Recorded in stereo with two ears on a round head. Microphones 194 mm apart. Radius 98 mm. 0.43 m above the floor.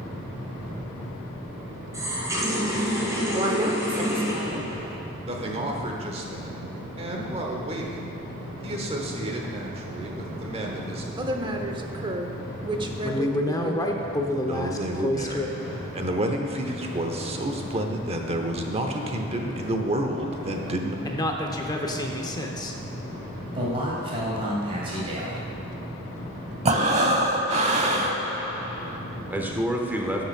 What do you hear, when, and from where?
1.9 s a running tap: 15° right (ahead or behind), 2.5 m
3.3 s a woman speaking: 25° right (ahead or behind), 0.9 m
5.3 s a man speaking: 30° right (ahead or behind), 1.2 m
11.2 s a woman speaking: 25° right (ahead or behind), 0.8 m
13.1 s a man speaking: 15° left (ahead or behind), 0.7 m
14.5 s a man speaking: 30° right (ahead or behind), 0.8 m
21.1 s a man speaking: 20° left (ahead or behind), 0.7 m
23.6 s a man speaking: 25° right (ahead or behind), 2.5 m
26.6 s breathing: 35° right (ahead or behind), 0.6 m
29.3 s a man speaking: 10° right (ahead or behind), 1.0 m